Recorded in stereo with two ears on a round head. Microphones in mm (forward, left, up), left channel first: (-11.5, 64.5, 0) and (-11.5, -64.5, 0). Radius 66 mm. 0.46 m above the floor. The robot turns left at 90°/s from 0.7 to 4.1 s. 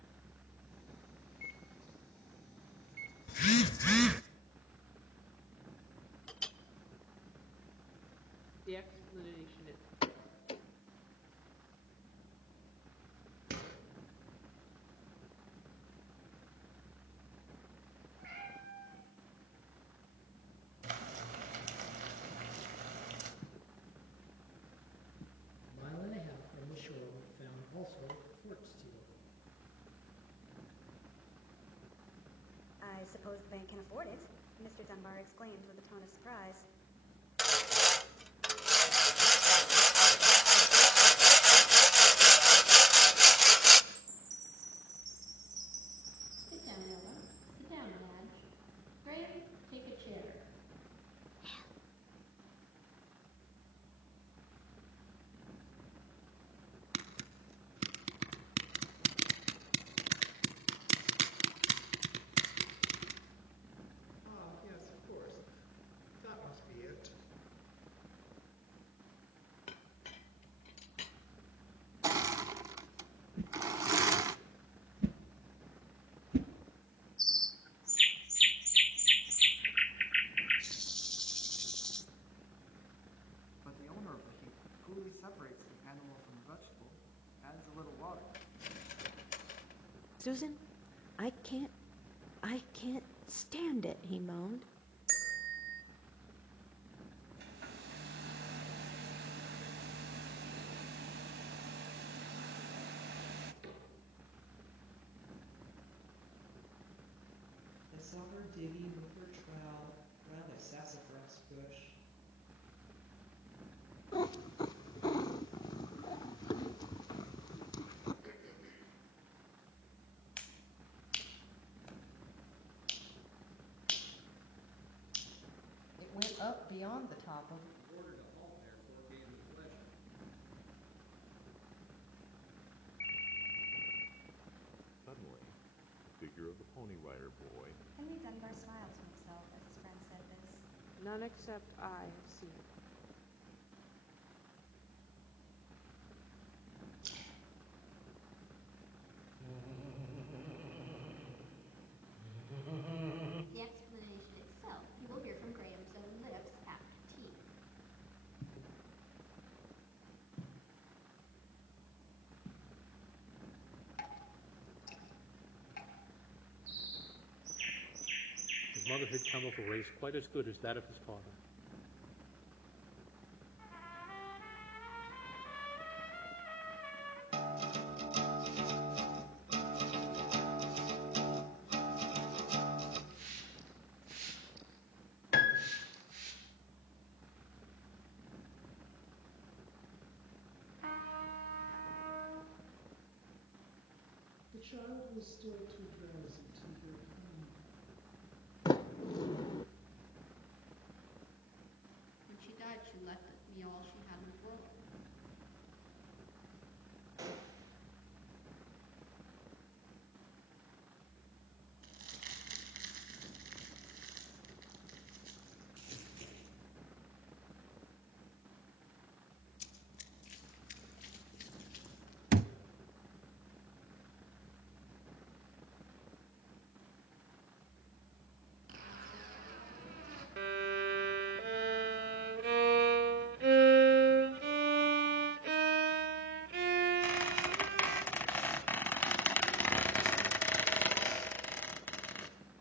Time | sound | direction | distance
1.3 | a microwave | 55° left (ahead or behind) | 1.7 m
3.3 | a phone buzzing | 70° left | 0.5 m
6.3 | a clink | 5° left (ahead or behind) | 0.6 m
8.7 | a woman speaking | 5° left (ahead or behind) | 1.8 m
10.0 | a pop | 40° left (ahead or behind) | 0.6 m
13.5 | a door slam | 60° right (ahead or behind) | 7 m
18.2 | a cat meowing | 85° right | 8.5 m
20.8 | frying | 60° right (ahead or behind) | 2.5 m
23.4 | footsteps | 35° left (ahead or behind) | 0.9 m
25.7 | a man speaking | 65° left (ahead or behind) | 6.5 m
28.1 | a pop | 50° right (ahead or behind) | 0.8 m
32.8 | a woman speaking | 20° left (ahead or behind) | 2.5 m
37.4 | sawing | centre (ahead or behind) | 0.6 m
43.9 | a chime | 25° right (ahead or behind) | 5 m
46.5 | a woman speaking | 25° right (ahead or behind) | 4.5 m
51.4 | whispering | 5° left (ahead or behind) | 0.7 m
56.9 | tapping | 50° right (ahead or behind) | 1.6 m
64.2 | a woman speaking | 75° left (ahead or behind) | 6.5 m
69.7 | a clink | 45° left (ahead or behind) | 1.0 m
72.0 | crushing | 20° right (ahead or behind) | 0.6 m
73.4 | a whoosh | 85° right | 2 m
77.2 | a bird | 5° left (ahead or behind) | 1.0 m
83.7 | a man speaking | 15° left (ahead or behind) | 4 m
88.3 | cutlery clinking | 60° left (ahead or behind) | 1.3 m
90.2 | a woman speaking | 10° left (ahead or behind) | 1.0 m
95.1 | a bell | 70° right (ahead or behind) | 4 m
97.4 | a hair dryer | 75° right (ahead or behind) | 1.5 m
103.6 | a cupboard door | 80° right | 9 m
107.9 | a woman speaking | 50° right (ahead or behind) | 9 m
114.1 | a cat meowing | 25° left (ahead or behind) | 0.7 m
118.2 | throat clearing | 5° right (ahead or behind) | 7 m
120.4 | a finger snap | 10° left (ahead or behind) | 3 m
126.0 | a woman speaking | 30° left (ahead or behind) | 3 m
127.8 | a man speaking | 75° right (ahead or behind) | 7 m
133.0 | a ringtone | 15° left (ahead or behind) | 1.5 m
135.0 | a man speaking | 15° left (ahead or behind) | 1.0 m
138.0 | a woman speaking | 25° right (ahead or behind) | 4.5 m
141.0 | a woman speaking | 20° left (ahead or behind) | 1.1 m
147.0 | a splash | 65° right (ahead or behind) | 6.5 m
149.4 | laughter | 15° right (ahead or behind) | 2 m
153.5 | a woman speaking | 20° right (ahead or behind) | 5 m
158.4 | footsteps | 60° left (ahead or behind) | 4.5 m
164.0 | dripping | 60° left (ahead or behind) | 4.5 m
166.7 | a bird | 50° right (ahead or behind) | 7.5 m
168.8 | a man speaking | 15° left (ahead or behind) | 0.8 m
173.6 | a trumpet | 10° left (ahead or behind) | 4.5 m
177.3 | a guitar | 40° right (ahead or behind) | 2.5 m
183.1 | a hiss | 55° right (ahead or behind) | 7.5 m
185.3 | a piano | 70° left (ahead or behind) | 1.2 m
190.8 | a trumpet | 65° right (ahead or behind) | 4 m
194.5 | a woman speaking | 40° right (ahead or behind) | 9 m
198.7 | a sliding door | 30° left (ahead or behind) | 0.5 m
202.3 | a woman speaking | 60° left (ahead or behind) | 5 m
207.2 | a gunshot | 25° right (ahead or behind) | 2.5 m
211.8 | crumpling | 65° right (ahead or behind) | 4.5 m
215.8 | crumpling | 35° right (ahead or behind) | 9 m
219.6 | running footsteps | 45° left (ahead or behind) | 1.6 m
222.3 | a thud | 60° right (ahead or behind) | 0.6 m
228.7 | a zipper | 70° right (ahead or behind) | 5.5 m
230.4 | a violin | 80° right | 0.6 m
237.0 | a squeak | 15° left (ahead or behind) | 1.8 m